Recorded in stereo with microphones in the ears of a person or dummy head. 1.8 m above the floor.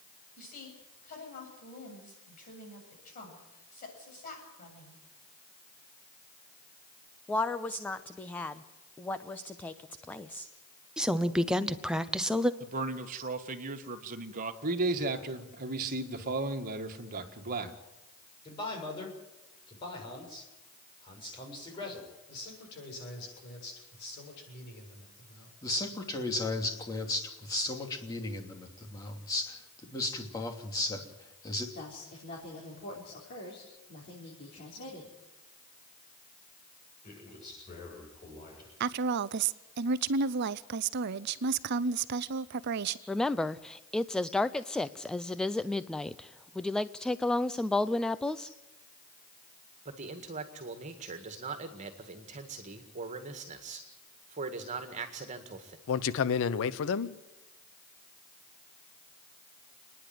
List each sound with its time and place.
0.4 s a woman speaking: 45° left (ahead or behind), 8 m
7.3 s a woman speaking: 10° left (ahead or behind), 0.9 m
11.0 s a woman speaking: 5° right (ahead or behind), 0.9 m
12.6 s a man speaking: 45° right (ahead or behind), 1.6 m
14.6 s a man speaking: 50° right (ahead or behind), 1.9 m
18.4 s a man speaking: 30° left (ahead or behind), 6.5 m
22.3 s a man speaking: 55° left (ahead or behind), 7.5 m
25.6 s a man speaking: 20° left (ahead or behind), 3 m
31.8 s a woman speaking: 50° left (ahead or behind), 4 m
37.0 s a man speaking: 40° left (ahead or behind), 8.5 m
38.8 s a woman speaking: 55° right (ahead or behind), 0.7 m
43.1 s a woman speaking: centre (ahead or behind), 0.7 m
49.9 s a man speaking: 35° right (ahead or behind), 1.9 m
55.9 s a man speaking: 75° left (ahead or behind), 1.1 m